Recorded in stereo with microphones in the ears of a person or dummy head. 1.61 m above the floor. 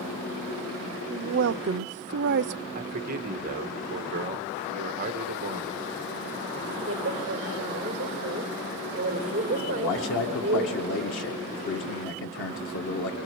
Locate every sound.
1.1 s a woman speaking: 55° right (ahead or behind), 0.5 m
2.7 s a man speaking: 50° right (ahead or behind), 1.4 m
6.8 s a woman speaking: 30° right (ahead or behind), 4 m
9.7 s a man speaking: 60° left (ahead or behind), 2 m